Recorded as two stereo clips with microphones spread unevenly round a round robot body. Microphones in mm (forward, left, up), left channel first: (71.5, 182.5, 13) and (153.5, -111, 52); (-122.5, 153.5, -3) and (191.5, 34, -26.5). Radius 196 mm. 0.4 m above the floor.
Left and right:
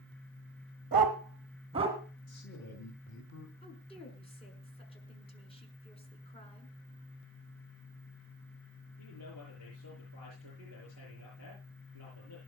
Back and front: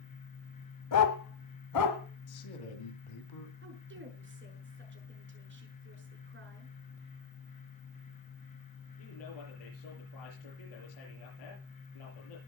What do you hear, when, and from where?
0.9 s a dog barking: 145° right, 0.9 m; by 2.0 s 150° right, 1.5 m
2.3 s a man speaking: 165° left, 3 m
3.6 s a woman speaking: 35° left, 6 m
9.0 s a man speaking: 155° left, 7 m